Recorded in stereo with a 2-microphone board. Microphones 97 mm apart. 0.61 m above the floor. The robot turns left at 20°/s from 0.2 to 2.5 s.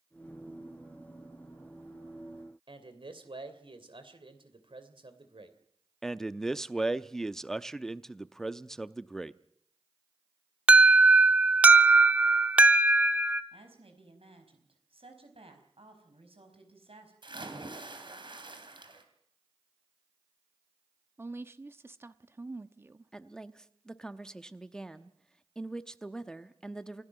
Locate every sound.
2.7 s a man speaking: 65° right (ahead or behind), 2.5 m
6.0 s a man speaking: 5° left (ahead or behind), 0.6 m
10.7 s an alarm: 15° right (ahead or behind), 0.8 m
13.5 s a woman speaking: 75° right (ahead or behind), 5 m
17.2 s a splash: 55° right (ahead or behind), 3 m
21.2 s a woman speaking: 25° right (ahead or behind), 0.8 m
23.1 s a woman speaking: 5° left (ahead or behind), 0.9 m